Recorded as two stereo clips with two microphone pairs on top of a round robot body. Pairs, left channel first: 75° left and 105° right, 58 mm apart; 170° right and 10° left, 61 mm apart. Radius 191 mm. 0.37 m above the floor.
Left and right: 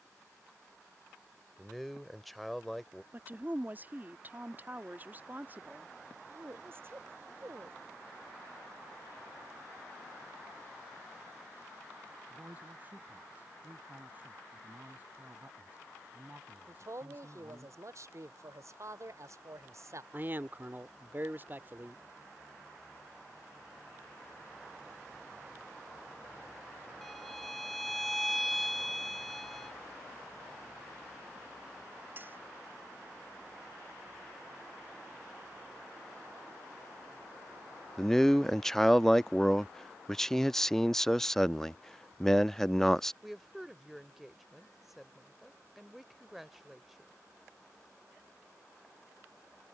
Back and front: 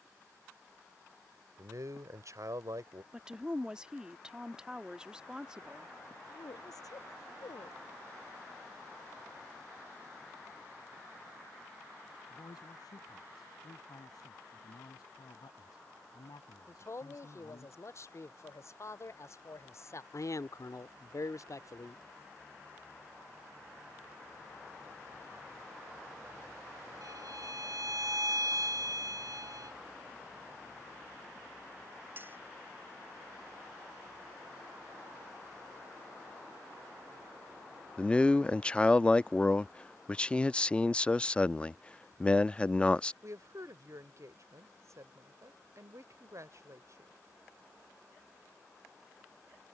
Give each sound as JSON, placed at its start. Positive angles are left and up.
{"t": 1.6, "sound": "a man speaking", "azimuth_deg": -10}
{"t": 3.1, "sound": "a woman speaking", "azimuth_deg": -55}
{"t": 6.3, "sound": "a woman speaking", "azimuth_deg": -155}
{"t": 12.3, "sound": "a man speaking", "azimuth_deg": -165}
{"t": 16.7, "sound": "a man speaking", "azimuth_deg": -135}
{"t": 20.1, "sound": "a man speaking", "azimuth_deg": -160}
{"t": 27.0, "sound": "a violin", "azimuth_deg": -10}
{"t": 32.2, "sound": "cutlery clinking", "azimuth_deg": -50}
{"t": 38.0, "sound": "a man speaking", "azimuth_deg": 125}
{"t": 43.2, "sound": "a woman speaking", "azimuth_deg": -15}